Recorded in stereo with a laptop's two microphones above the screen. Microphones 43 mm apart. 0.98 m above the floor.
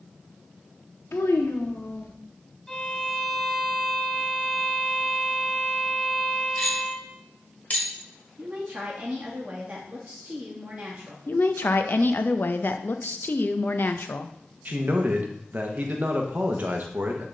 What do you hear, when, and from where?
1.1 s a child speaking: 80° left, 0.9 m; by 2.1 s 65° left (ahead or behind), 1.2 m
2.7 s a violin: 5° left (ahead or behind), 0.9 m
6.6 s cutlery clinking: 35° left (ahead or behind), 2.5 m
8.4 s a woman speaking: 35° right (ahead or behind), 1.8 m
11.3 s a woman speaking: 55° left (ahead or behind), 0.6 m
14.7 s a man speaking: 40° right (ahead or behind), 1.0 m